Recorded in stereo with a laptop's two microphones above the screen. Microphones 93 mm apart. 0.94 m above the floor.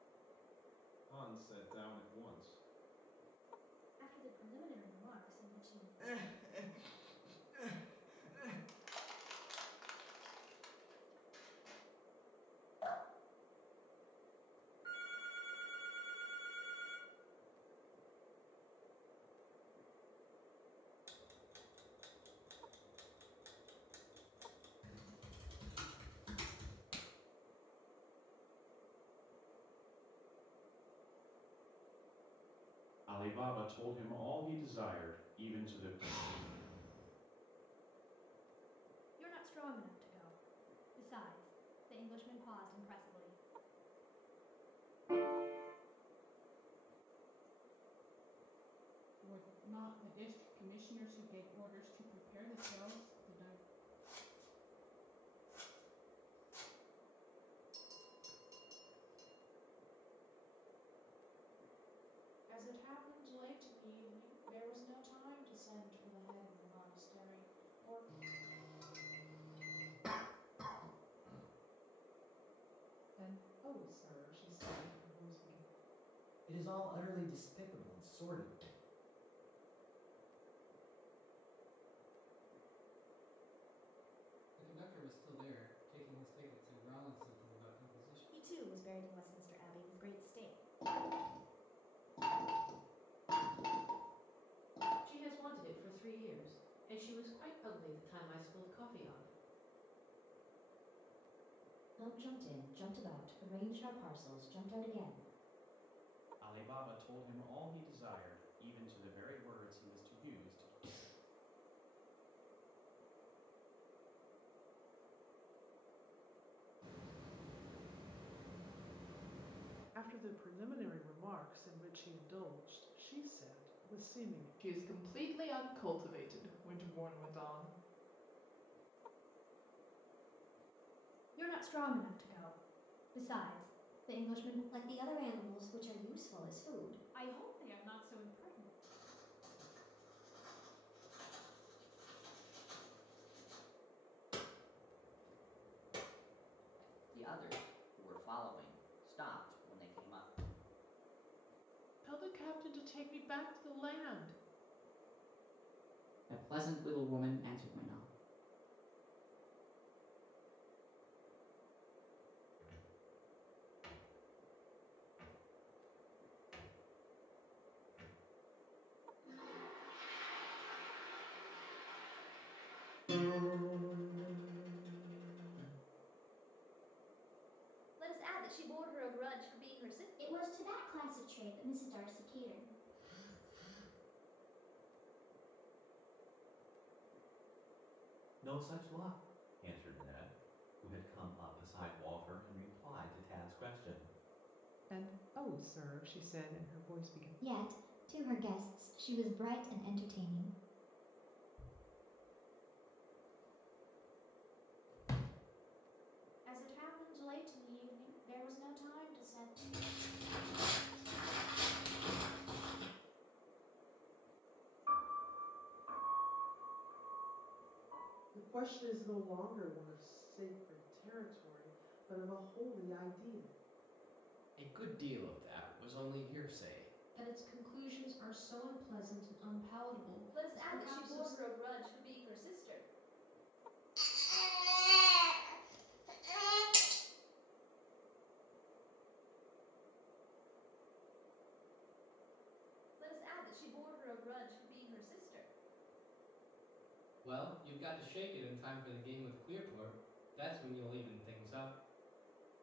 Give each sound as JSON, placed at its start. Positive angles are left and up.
{"t": 1.1, "sound": "a man speaking", "side_deg": 65, "distance_m": 1.4}
{"t": 4.0, "sound": "a woman speaking", "side_deg": -35, "distance_m": 1.3}
{"t": 6.0, "sound": "crying", "side_deg": -5, "distance_m": 0.7}
{"t": 8.7, "sound": "crushing", "side_deg": 0, "distance_m": 0.6}
{"t": 12.8, "sound": "dripping", "side_deg": 90, "distance_m": 1.1}
{"t": 14.8, "sound": "a phone ringing", "side_deg": -50, "distance_m": 1.9}
{"t": 21.1, "sound": "ticking", "side_deg": -25, "distance_m": 0.6}
{"t": 24.8, "sound": "typing on a keyboard", "side_deg": -80, "distance_m": 1.4}
{"t": 26.9, "sound": "a crack", "side_deg": 65, "distance_m": 1.0}
{"t": 33.1, "sound": "a man speaking", "side_deg": -50, "distance_m": 2.0}
{"t": 36.0, "sound": "an explosion", "side_deg": -60, "distance_m": 2.0}
{"t": 39.2, "sound": "a woman speaking", "side_deg": 10, "distance_m": 0.7}
{"t": 45.1, "sound": "a piano", "side_deg": -35, "distance_m": 0.6}
{"t": 49.2, "sound": "a woman speaking", "side_deg": -30, "distance_m": 0.5}
{"t": 52.6, "sound": "scissors", "side_deg": 25, "distance_m": 0.7}
{"t": 57.7, "sound": "a bell", "side_deg": -35, "distance_m": 0.5}
{"t": 62.5, "sound": "a woman speaking", "side_deg": -80, "distance_m": 1.8}
{"t": 68.1, "sound": "a microwave", "side_deg": 15, "distance_m": 0.9}
{"t": 70.0, "sound": "a cough", "side_deg": -5, "distance_m": 0.6}
{"t": 73.2, "sound": "a woman speaking", "side_deg": -65, "distance_m": 1.9}
{"t": 74.6, "sound": "a gunshot", "side_deg": -45, "distance_m": 2.0}
{"t": 76.5, "sound": "a man speaking", "side_deg": 80, "distance_m": 1.4}
{"t": 78.6, "sound": "tapping", "side_deg": -55, "distance_m": 1.9}
{"t": 84.6, "sound": "a man speaking", "side_deg": -60, "distance_m": 2.5}
{"t": 88.3, "sound": "a woman speaking", "side_deg": 20, "distance_m": 0.9}
{"t": 90.8, "sound": "knocking", "side_deg": 50, "distance_m": 0.9}
{"t": 95.0, "sound": "a woman speaking", "side_deg": 20, "distance_m": 1.1}
{"t": 102.0, "sound": "a woman speaking", "side_deg": -25, "distance_m": 1.3}
{"t": 106.4, "sound": "a man speaking", "side_deg": -55, "distance_m": 0.8}
{"t": 110.8, "sound": "breathing", "side_deg": -65, "distance_m": 1.0}
{"t": 116.8, "sound": "a hiss", "side_deg": -55, "distance_m": 0.7}
{"t": 120.0, "sound": "a woman speaking", "side_deg": -20, "distance_m": 0.6}
{"t": 124.6, "sound": "a woman speaking", "side_deg": 10, "distance_m": 0.7}
{"t": 131.4, "sound": "a woman speaking", "side_deg": 40, "distance_m": 0.8}
{"t": 134.7, "sound": "a woman speaking", "side_deg": 60, "distance_m": 1.0}
{"t": 137.1, "sound": "a woman speaking", "side_deg": 25, "distance_m": 0.7}
{"t": 138.8, "sound": "writing", "side_deg": -5, "distance_m": 1.2}
{"t": 144.3, "sound": "hammering", "side_deg": -55, "distance_m": 1.0}
{"t": 147.1, "sound": "a man speaking", "side_deg": 40, "distance_m": 1.0}
{"t": 150.4, "sound": "a thud", "side_deg": 10, "distance_m": 0.5}
{"t": 152.0, "sound": "a woman speaking", "side_deg": 10, "distance_m": 0.7}
{"t": 156.3, "sound": "a man speaking", "side_deg": -50, "distance_m": 1.1}
{"t": 162.6, "sound": "a cupboard door", "side_deg": -5, "distance_m": 0.7}
{"t": 169.2, "sound": "a toilet flushing", "side_deg": -45, "distance_m": 2.5}
{"t": 173.1, "sound": "a guitar", "side_deg": -65, "distance_m": 1.9}
{"t": 178.0, "sound": "a woman speaking", "side_deg": -15, "distance_m": 0.8}
{"t": 180.2, "sound": "a woman speaking", "side_deg": -45, "distance_m": 1.8}
{"t": 182.9, "sound": "a phone buzzing", "side_deg": -75, "distance_m": 2.0}
{"t": 188.4, "sound": "a man speaking", "side_deg": -40, "distance_m": 2.0}
{"t": 194.9, "sound": "a woman speaking", "side_deg": -15, "distance_m": 0.6}
{"t": 197.4, "sound": "a woman speaking", "side_deg": -55, "distance_m": 0.6}
{"t": 201.6, "sound": "a thud", "side_deg": 35, "distance_m": 0.6}
{"t": 206.4, "sound": "a woman speaking", "side_deg": 80, "distance_m": 1.2}
{"t": 209.6, "sound": "tearing paper", "side_deg": -75, "distance_m": 2.0}
{"t": 211.8, "sound": "a crack", "side_deg": 70, "distance_m": 0.9}
{"t": 214.9, "sound": "a piano", "side_deg": -65, "distance_m": 2.0}
{"t": 218.3, "sound": "a woman speaking", "side_deg": -55, "distance_m": 1.9}
{"t": 224.6, "sound": "a man speaking", "side_deg": -65, "distance_m": 0.7}
{"t": 227.2, "sound": "a woman speaking", "side_deg": -75, "distance_m": 2.0}
{"t": 230.3, "sound": "a woman speaking", "side_deg": -70, "distance_m": 2.0}
{"t": 234.0, "sound": "a baby crying", "side_deg": 45, "distance_m": 0.5}
{"t": 236.7, "sound": "breaking glass", "side_deg": -70, "distance_m": 0.5}
{"t": 243.0, "sound": "a woman speaking", "side_deg": -25, "distance_m": 1.1}
{"t": 247.2, "sound": "a man speaking", "side_deg": -70, "distance_m": 2.5}